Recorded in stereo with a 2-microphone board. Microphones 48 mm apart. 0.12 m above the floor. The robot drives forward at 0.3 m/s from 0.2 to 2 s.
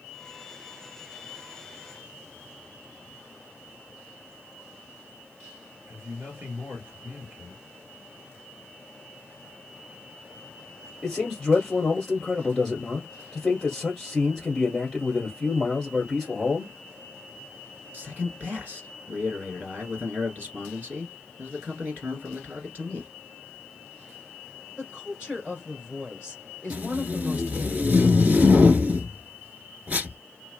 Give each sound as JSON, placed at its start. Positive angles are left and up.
{"t": 5.9, "sound": "a man speaking", "side_deg": -50, "distance_m": 2.5}
{"t": 11.0, "sound": "a man speaking", "side_deg": -5, "distance_m": 1.5}
{"t": 17.9, "sound": "a man speaking", "side_deg": -35, "distance_m": 2.0}
{"t": 24.8, "sound": "a woman speaking", "side_deg": -20, "distance_m": 1.3}
{"t": 26.7, "sound": "tape being pulled", "side_deg": -30, "distance_m": 0.5}